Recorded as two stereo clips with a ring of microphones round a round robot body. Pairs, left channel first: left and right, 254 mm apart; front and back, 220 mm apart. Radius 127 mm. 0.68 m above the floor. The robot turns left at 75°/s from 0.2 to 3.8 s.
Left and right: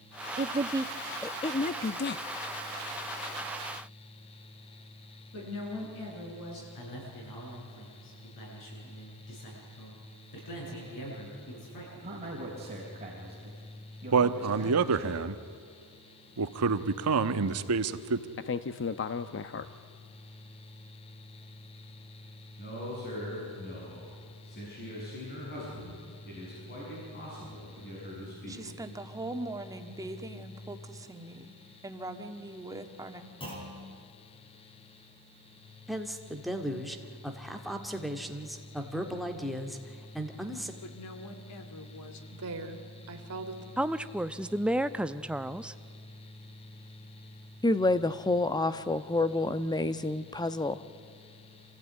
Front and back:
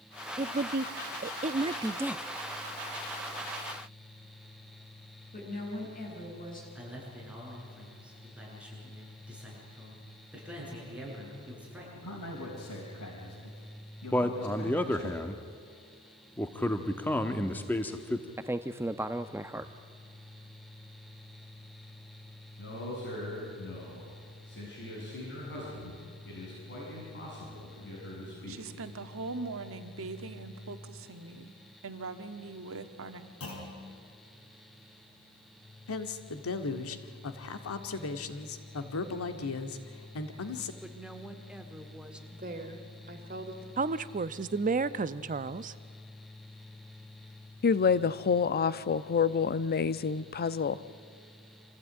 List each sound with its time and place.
0.4 s a woman speaking: 130° right, 0.6 m; by 2.2 s 90° left, 0.6 m
5.3 s a woman speaking: 50° left, 8.5 m
6.8 s a man speaking: 95° left, 9 m
11.9 s a man speaking: 25° right, 3.5 m
14.1 s a man speaking: 80° right, 1.1 m
18.4 s a man speaking: 105° left, 0.7 m
22.6 s a man speaking: 35° left, 6.5 m
28.5 s a woman speaking: 165° right, 1.4 m
33.4 s a clunk: 20° left, 5.5 m
35.9 s a man speaking: straight ahead, 1.8 m
40.8 s a woman speaking: 95° left, 2.5 m
42.3 s a woman speaking: 120° right, 2 m
43.8 s a woman speaking: 175° right, 0.6 m
47.6 s a woman speaking: 20° left, 0.7 m